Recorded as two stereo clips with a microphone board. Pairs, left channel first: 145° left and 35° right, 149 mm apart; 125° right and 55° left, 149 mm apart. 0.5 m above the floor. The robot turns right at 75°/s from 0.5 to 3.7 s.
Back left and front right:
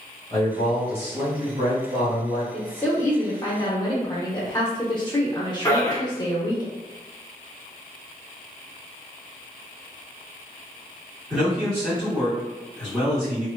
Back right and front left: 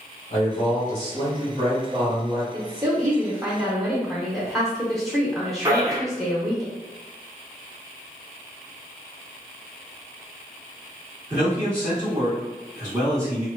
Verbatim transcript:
I evolved a slightly bright thought on what... It's so easy to find out a wedding party that passed through the street on a short Tuesday a week. Pinocchio set to work, as well as he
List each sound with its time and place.
0.3 s a man speaking: 150° right, 1.7 m; by 2.4 s 5° right, 1.7 m
2.5 s a woman speaking: 60° left, 0.7 m; by 6.6 s 145° left, 0.7 m
5.6 s a man speaking: 100° left, 0.7 m
11.3 s a man speaking: 65° left, 1.3 m